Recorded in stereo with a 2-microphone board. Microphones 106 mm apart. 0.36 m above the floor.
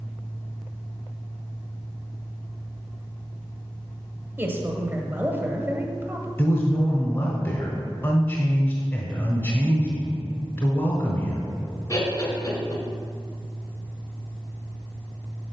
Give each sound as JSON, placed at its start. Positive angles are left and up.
{"t": 4.4, "sound": "a woman speaking", "side_deg": -20, "distance_m": 0.9}
{"t": 6.4, "sound": "a man speaking", "side_deg": 25, "distance_m": 1.2}
{"t": 11.9, "sound": "laughter", "side_deg": 35, "distance_m": 1.3}